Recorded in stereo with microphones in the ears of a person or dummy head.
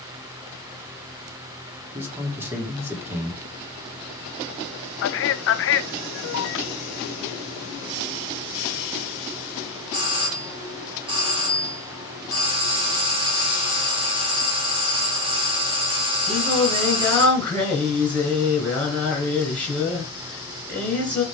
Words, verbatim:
It's hard to say because it came. I'm hit, I'm hit! People think I'm crazy, but I'm not really sure. It's a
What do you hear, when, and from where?
1.9 s a man speaking: 15° right (ahead or behind), 2 m
5.0 s a man speaking: 65° left (ahead or behind), 0.9 m
9.9 s a doorbell: 25° right (ahead or behind), 2.5 m
16.3 s singing: 10° left (ahead or behind), 3.5 m